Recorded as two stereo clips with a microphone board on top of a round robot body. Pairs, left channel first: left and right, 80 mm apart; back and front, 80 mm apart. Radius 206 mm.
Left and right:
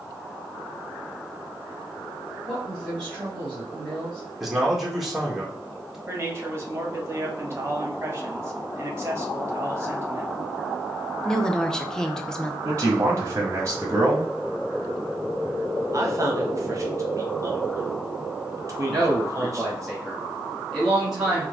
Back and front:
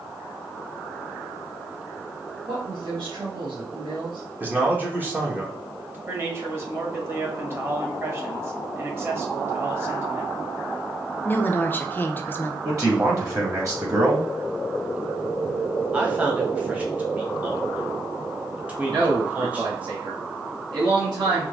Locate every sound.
2.5 s a woman speaking: 5° right, 2 m
4.4 s a man speaking: 10° right, 1.4 m
6.1 s a man speaking: 50° right, 1.5 m
11.2 s a woman speaking: 160° left, 0.8 m
12.6 s a man speaking: 40° right, 2.0 m
15.9 s a man speaking: 65° right, 1.2 m
18.9 s a man speaking: straight ahead, 2 m